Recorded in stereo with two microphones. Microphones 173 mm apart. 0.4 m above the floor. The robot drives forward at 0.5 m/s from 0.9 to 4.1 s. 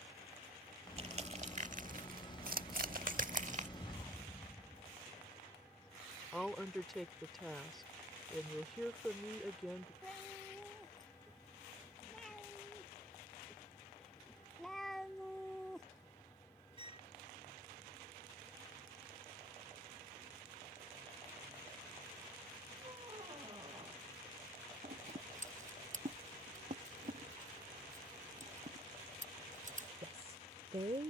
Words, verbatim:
I'll undertake the task, and you'll hear from me again. Yes, they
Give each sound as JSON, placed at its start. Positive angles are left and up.
{"t": 1.0, "sound": "crushing", "side_deg": -35}
{"t": 3.8, "sound": "an explosion", "side_deg": 15}
{"t": 6.3, "sound": "a woman speaking", "side_deg": 0}
{"t": 10.0, "sound": "a cat meowing", "side_deg": 0}
{"t": 16.8, "sound": "a violin", "side_deg": -30}
{"t": 22.8, "sound": "a squeak", "side_deg": -30}
{"t": 24.8, "sound": "scissors", "side_deg": -45}
{"t": 30.0, "sound": "a woman speaking", "side_deg": -35}